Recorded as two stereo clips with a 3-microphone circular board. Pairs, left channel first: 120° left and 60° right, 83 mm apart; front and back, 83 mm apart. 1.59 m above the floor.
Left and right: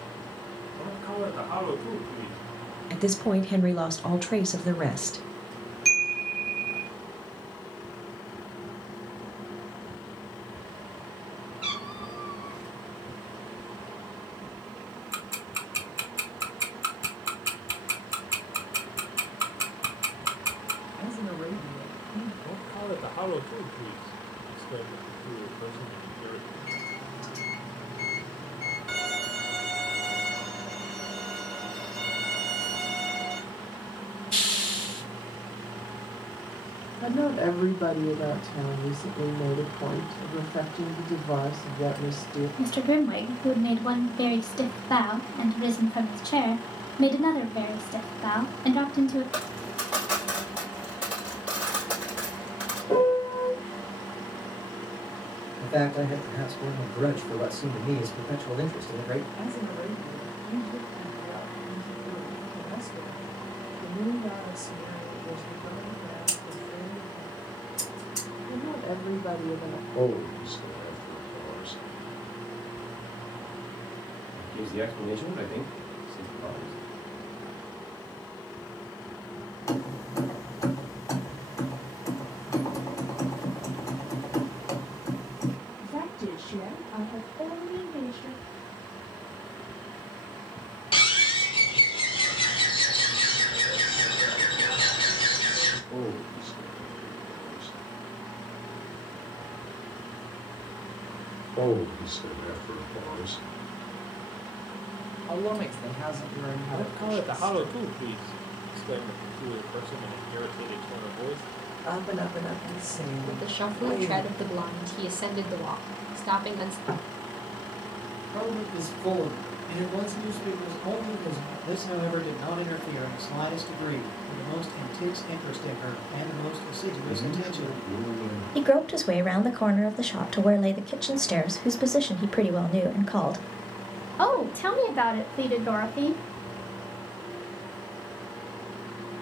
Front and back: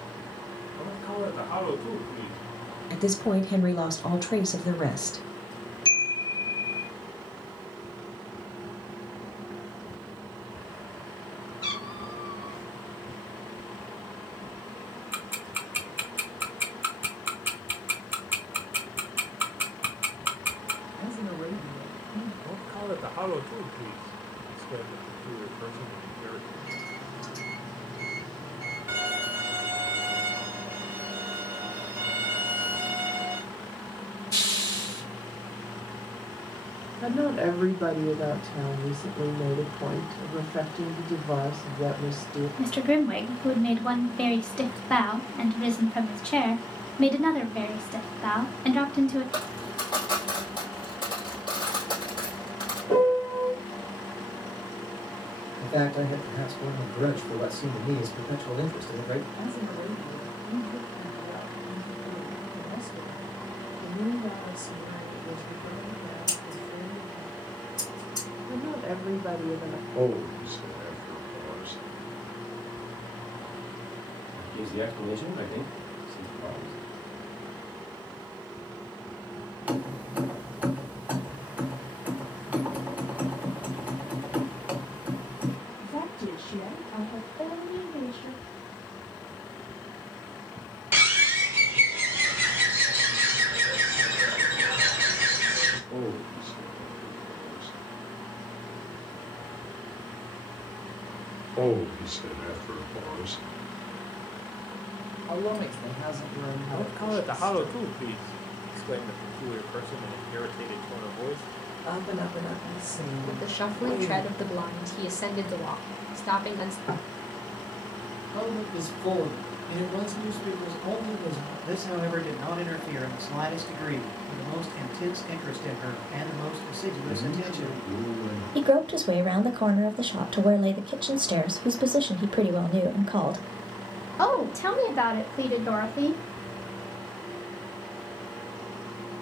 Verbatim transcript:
At this point, Henry lost all trace of the rest. The hollow too, please. Instead of the person here. Had not everybody about town recently made a point of affecting the device of that Miss Dick? Mister Grimwig, who had made one very stiff bow and risen from his chair, made another very stiff bow and dropped into a... In fact, I had perhaps borne a grudge for what seemed to me as perpetual interest in the great... Not everybody about... Always go after applause. Gives the explanation, I think. Seems problems. Oh, he said after a pause. How long makes the hasn't learned how to call it the hollow too, please. Exclaimed the peculiar person in an irritated tone of voice. Up and up and up and sing. With the shuffling tread of the blind, he ascended the walk, stopping unstopped. Hollywood was full, and it was newspapers only visible. This, however, did not interfere in the slightest degree with the most intense interest in her and the most assiduous attention. He groped his way around the corner of the shop to where lay the kitchen stairs, whose position he pretty well knew, and called. "Oh, tell me about it," pleaded Dorothy.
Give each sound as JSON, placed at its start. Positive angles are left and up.
{"t": 0.8, "sound": "a man speaking", "azimuth_deg": -10, "distance_m": 2.5}
{"t": 2.9, "sound": "a woman speaking", "azimuth_deg": 40, "distance_m": 0.7}
{"t": 5.8, "sound": "a chime", "azimuth_deg": 30, "distance_m": 1.1}
{"t": 11.6, "sound": "a cat meowing", "azimuth_deg": 15, "distance_m": 3.0}
{"t": 15.1, "sound": "ticking", "azimuth_deg": -115, "distance_m": 0.7}
{"t": 21.0, "sound": "a woman speaking", "azimuth_deg": 5, "distance_m": 1.2}
{"t": 22.4, "sound": "a man speaking", "azimuth_deg": 125, "distance_m": 0.6}
{"t": 26.5, "sound": "a microwave", "azimuth_deg": -5, "distance_m": 2.5}
{"t": 28.9, "sound": "a violin", "azimuth_deg": -155, "distance_m": 1.1}
{"t": 34.3, "sound": "a hiss", "azimuth_deg": 35, "distance_m": 2.5}
{"t": 37.0, "sound": "a woman speaking", "azimuth_deg": 75, "distance_m": 1.3}
{"t": 42.6, "sound": "a woman speaking", "azimuth_deg": 80, "distance_m": 0.9}
{"t": 49.3, "sound": "a dropped coin", "azimuth_deg": 15, "distance_m": 3.5}
{"t": 52.9, "sound": "a piano", "azimuth_deg": 70, "distance_m": 1.4}
{"t": 55.6, "sound": "a man speaking", "azimuth_deg": 10, "distance_m": 3.0}
{"t": 59.4, "sound": "a woman speaking", "azimuth_deg": 25, "distance_m": 2.0}
{"t": 66.3, "sound": "scissors", "azimuth_deg": 25, "distance_m": 2.5}
{"t": 68.5, "sound": "a woman speaking", "azimuth_deg": 105, "distance_m": 1.0}
{"t": 70.0, "sound": "a man speaking", "azimuth_deg": 115, "distance_m": 0.8}
{"t": 74.3, "sound": "a man speaking", "azimuth_deg": 15, "distance_m": 1.9}
{"t": 79.7, "sound": "keys jangling", "azimuth_deg": 125, "distance_m": 0.7}
{"t": 85.8, "sound": "a woman speaking", "azimuth_deg": -5, "distance_m": 0.9}
{"t": 90.9, "sound": "a bird", "azimuth_deg": 115, "distance_m": 0.7}
{"t": 95.9, "sound": "a man speaking", "azimuth_deg": 30, "distance_m": 1.8}
{"t": 101.6, "sound": "a man speaking", "azimuth_deg": 95, "distance_m": 1.3}
{"t": 105.3, "sound": "a woman speaking", "azimuth_deg": 40, "distance_m": 1.2}
{"t": 106.7, "sound": "a man speaking", "azimuth_deg": -65, "distance_m": 0.6}
{"t": 111.8, "sound": "a woman speaking", "azimuth_deg": 0, "distance_m": 2.5}
{"t": 113.2, "sound": "a woman speaking", "azimuth_deg": -50, "distance_m": 0.8}
{"t": 116.9, "sound": "knocking", "azimuth_deg": 20, "distance_m": 1.5}
{"t": 118.3, "sound": "a man speaking", "azimuth_deg": 5, "distance_m": 1.8}
{"t": 121.6, "sound": "a man speaking", "azimuth_deg": 110, "distance_m": 1.2}
{"t": 127.0, "sound": "a man speaking", "azimuth_deg": 30, "distance_m": 1.8}
{"t": 128.6, "sound": "a woman speaking", "azimuth_deg": -155, "distance_m": 0.6}
{"t": 134.2, "sound": "a woman speaking", "azimuth_deg": 50, "distance_m": 0.7}